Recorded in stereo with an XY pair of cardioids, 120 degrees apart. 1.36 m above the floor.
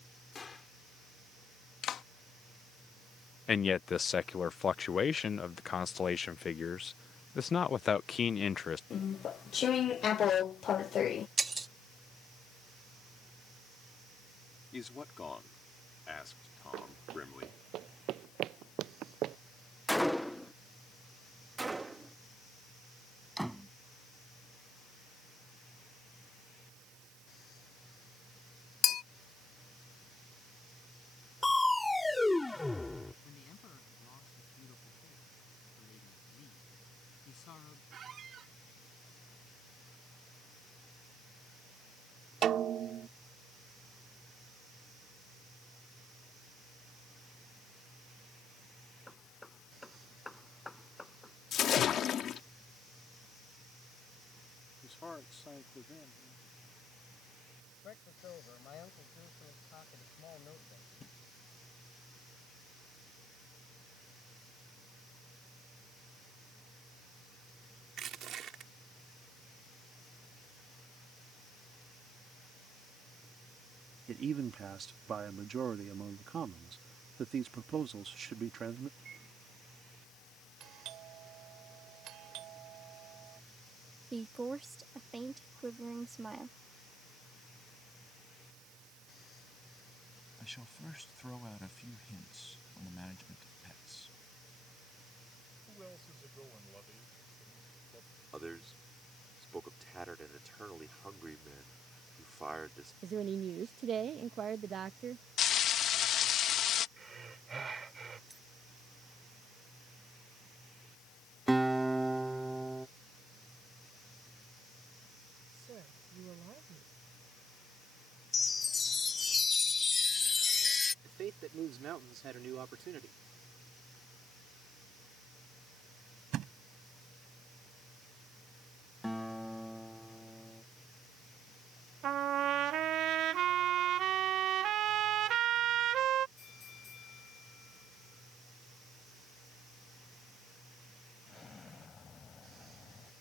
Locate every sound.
0.3 s a gunshot: 30° left
1.8 s a clap: 55° left
3.5 s a man speaking: 40° left
8.9 s chewing: 50° left
11.4 s breaking glass: 20° right
14.7 s a man speaking: 25° left
16.7 s running footsteps: 65° right
19.9 s a gunshot: 5° left
21.6 s a gunshot: 20° right
23.4 s a door slam: 5° right
28.8 s a bell: 55° left
31.4 s crushing: 10° left
33.2 s a man speaking: 55° left
37.9 s a squeak: 50° right
42.4 s a snare drum: 55° right
49.1 s hammering: 10° left
51.5 s a splash: 55° left
54.8 s a man speaking: 20° left
57.8 s a man speaking: 60° left
61.0 s a thud: 35° left
68.0 s crushing: 55° right
74.1 s a man speaking: 40° right
79.0 s a microwave: 40° right
80.6 s a doorbell: 70° right
84.1 s a woman speaking: 20° right
90.4 s a man speaking: 5° left
95.7 s a man speaking: 10° right
98.3 s a man speaking: 15° right
103.0 s a woman speaking: 50° right
105.4 s frying: 60° left
107.0 s breathing: 30° right
108.3 s keys jangling: 10° right
111.5 s a guitar: 10° right
115.5 s a woman speaking: 55° right
118.3 s a chime: 30° left
121.0 s a man speaking: 60° right
126.3 s a thud: 60° right
129.0 s a guitar: straight ahead
132.0 s a trumpet: 60° right
136.4 s a bell: 55° left
141.3 s an explosion: 30° left